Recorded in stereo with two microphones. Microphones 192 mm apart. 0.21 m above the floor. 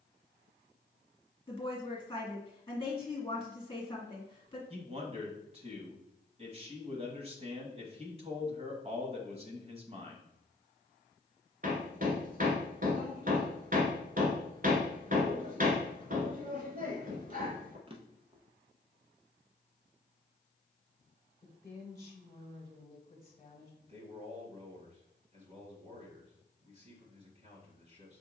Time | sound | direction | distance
1.5 | a woman speaking | 15° left (ahead or behind) | 1.5 m
4.7 | a man speaking | 30° right (ahead or behind) | 1.1 m
11.6 | hammering | 45° right (ahead or behind) | 1.0 m
17.9 | a drawer | 30° right (ahead or behind) | 0.6 m
21.4 | a woman speaking | 20° left (ahead or behind) | 1.4 m
23.8 | a man speaking | 40° right (ahead or behind) | 2 m